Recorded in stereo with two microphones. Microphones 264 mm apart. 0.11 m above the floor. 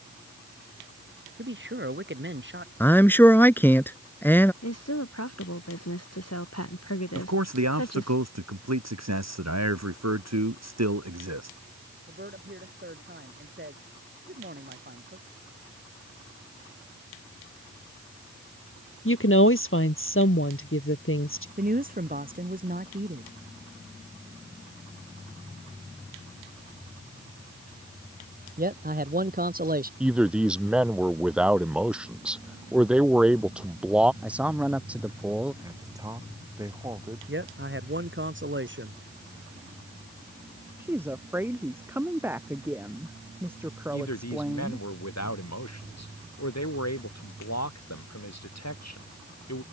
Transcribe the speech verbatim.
To be sure, a wicked man shot... I'm sure I can't. And it's still a profitable business to sell patent purgatives. Of course, the obstacles to complete success that I have referred to still exist. The bird appeared a third time and said, "Good morning, my fine cook." You can always find someone to give the things to. The news from Boston was not heeded. Yet I had one consolation. Either these men were without emotions, or they were able to block. I saw him run up to the pole. At the top, they halted. Yet I had one consolation. She's afraid he's coming back again, Mister Crow Either explained. Either these men were without emotions, or they were able to block them from his detection. It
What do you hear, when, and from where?
1.4 s a man speaking: 45° right (ahead or behind)
2.8 s a man speaking: 10° left (ahead or behind)
4.6 s a woman speaking: 70° left (ahead or behind)
7.2 s a man speaking: 80° right
12.1 s a man speaking: 40° right (ahead or behind)
19.1 s a woman speaking: 50° left (ahead or behind)
21.6 s a woman speaking: 35° right (ahead or behind)
28.6 s a man speaking: 35° right (ahead or behind)
30.0 s a man speaking: 5° right (ahead or behind)
34.2 s a man speaking: 5° right (ahead or behind)
35.6 s a man speaking: 15° right (ahead or behind)
37.3 s a man speaking: 45° right (ahead or behind)
40.8 s a woman speaking: 10° right (ahead or behind)
43.9 s a man speaking: 80° left